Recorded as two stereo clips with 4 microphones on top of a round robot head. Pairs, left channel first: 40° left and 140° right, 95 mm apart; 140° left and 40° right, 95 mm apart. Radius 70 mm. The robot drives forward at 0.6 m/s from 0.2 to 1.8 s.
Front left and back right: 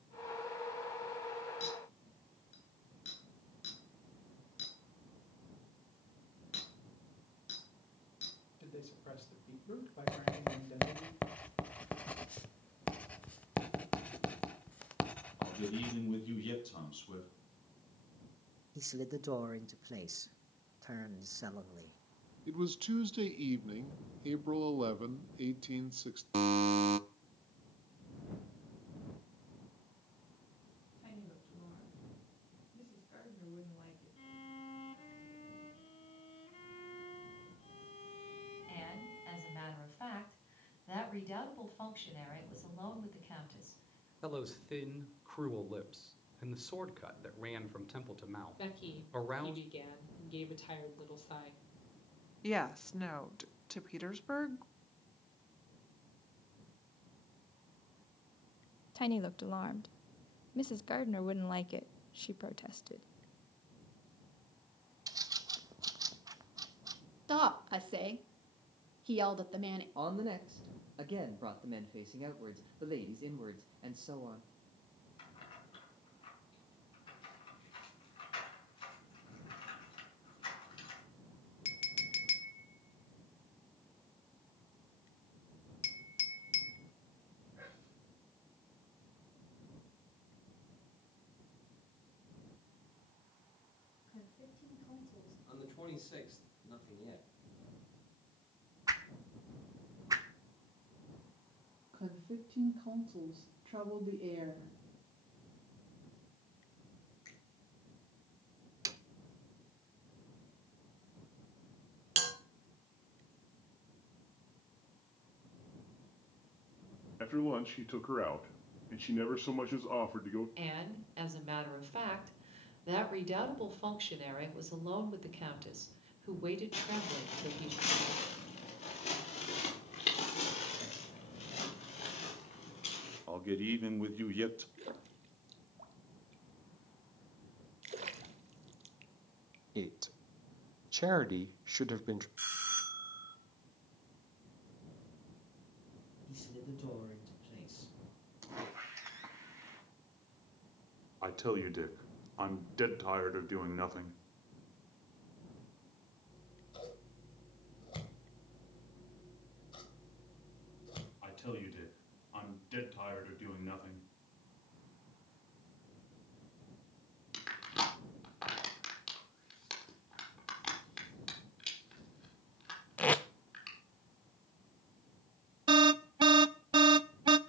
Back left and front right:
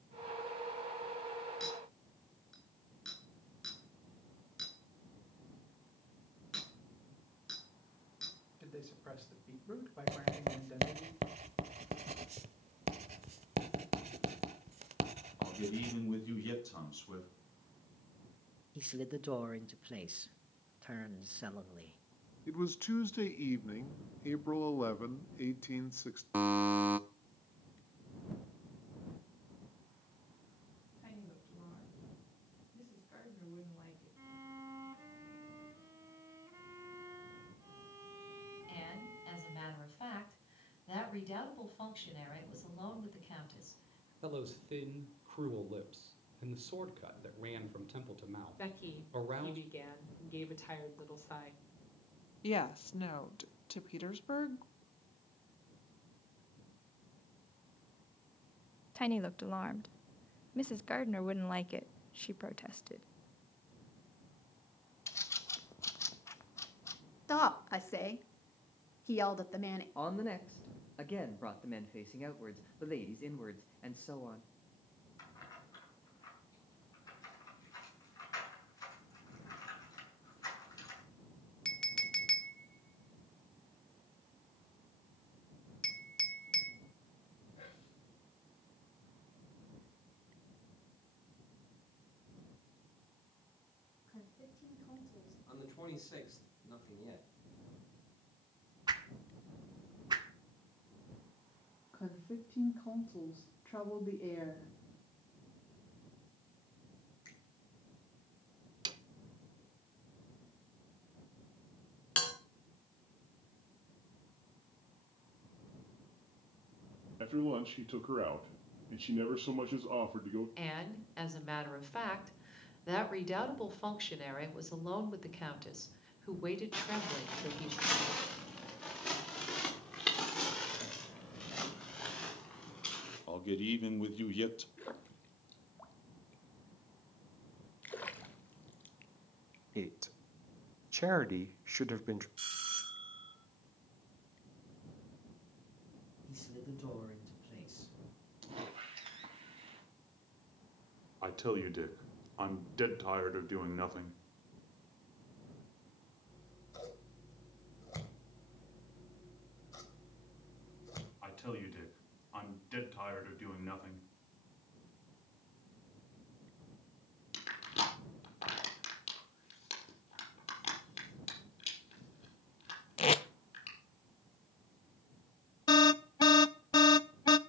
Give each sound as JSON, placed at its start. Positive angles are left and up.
{"t": 1.6, "sound": "a clink", "azimuth_deg": 55, "distance_m": 7.5}
{"t": 8.6, "sound": "a man speaking", "azimuth_deg": 55, "distance_m": 5.5}
{"t": 10.1, "sound": "writing", "azimuth_deg": -35, "distance_m": 0.9}
{"t": 15.4, "sound": "a man speaking", "azimuth_deg": 85, "distance_m": 6.5}
{"t": 18.8, "sound": "a man speaking", "azimuth_deg": -110, "distance_m": 1.0}
{"t": 22.5, "sound": "a man speaking", "azimuth_deg": -155, "distance_m": 0.9}
{"t": 26.3, "sound": "a buzzer", "azimuth_deg": -115, "distance_m": 0.5}
{"t": 31.0, "sound": "a woman speaking", "azimuth_deg": 75, "distance_m": 7.5}
{"t": 34.2, "sound": "a violin", "azimuth_deg": 25, "distance_m": 3.5}
{"t": 38.7, "sound": "a woman speaking", "azimuth_deg": 110, "distance_m": 8.5}
{"t": 44.2, "sound": "a man speaking", "azimuth_deg": -50, "distance_m": 2.5}
{"t": 48.6, "sound": "a woman speaking", "azimuth_deg": 70, "distance_m": 3.5}
{"t": 52.4, "sound": "a woman speaking", "azimuth_deg": 125, "distance_m": 0.9}
{"t": 59.0, "sound": "a woman speaking", "azimuth_deg": 60, "distance_m": 0.5}
{"t": 65.1, "sound": "a bird", "azimuth_deg": -170, "distance_m": 1.1}
{"t": 67.3, "sound": "a woman speaking", "azimuth_deg": -160, "distance_m": 1.4}
{"t": 70.0, "sound": "a woman speaking", "azimuth_deg": -150, "distance_m": 1.3}
{"t": 75.2, "sound": "keys jangling", "azimuth_deg": 85, "distance_m": 6.0}
{"t": 81.7, "sound": "a clink", "azimuth_deg": 55, "distance_m": 1.9}
{"t": 87.6, "sound": "whispering", "azimuth_deg": 150, "distance_m": 4.5}
{"t": 94.1, "sound": "a woman speaking", "azimuth_deg": 85, "distance_m": 7.5}
{"t": 95.5, "sound": "a man speaking", "azimuth_deg": 85, "distance_m": 6.5}
{"t": 98.9, "sound": "a whoosh", "azimuth_deg": -85, "distance_m": 2.0}
{"t": 101.9, "sound": "a woman speaking", "azimuth_deg": -150, "distance_m": 2.5}
{"t": 107.2, "sound": "a finger snap", "azimuth_deg": 95, "distance_m": 8.5}
{"t": 108.8, "sound": "a snare drum", "azimuth_deg": -85, "distance_m": 0.5}
{"t": 112.2, "sound": "a bell", "azimuth_deg": -145, "distance_m": 3.0}
{"t": 117.2, "sound": "a man speaking", "azimuth_deg": -30, "distance_m": 1.4}
{"t": 120.6, "sound": "a woman speaking", "azimuth_deg": -135, "distance_m": 3.5}
{"t": 126.7, "sound": "footsteps", "azimuth_deg": 60, "distance_m": 5.0}
{"t": 133.3, "sound": "a man speaking", "azimuth_deg": 155, "distance_m": 1.3}
{"t": 134.8, "sound": "a splash", "azimuth_deg": -150, "distance_m": 1.3}
{"t": 139.8, "sound": "a man speaking", "azimuth_deg": -100, "distance_m": 0.9}
{"t": 142.4, "sound": "a bell", "azimuth_deg": -70, "distance_m": 3.0}
{"t": 146.3, "sound": "a man speaking", "azimuth_deg": 75, "distance_m": 7.0}
{"t": 148.4, "sound": "a squeak", "azimuth_deg": -75, "distance_m": 3.5}
{"t": 151.2, "sound": "a man speaking", "azimuth_deg": -90, "distance_m": 1.9}
{"t": 156.3, "sound": "scissors", "azimuth_deg": 80, "distance_m": 3.5}
{"t": 161.2, "sound": "a man speaking", "azimuth_deg": 65, "distance_m": 8.0}
{"t": 167.3, "sound": "crushing", "azimuth_deg": 125, "distance_m": 6.0}
{"t": 173.0, "sound": "tape being pulled", "azimuth_deg": 115, "distance_m": 0.5}
{"t": 175.7, "sound": "an alarm", "azimuth_deg": -175, "distance_m": 0.6}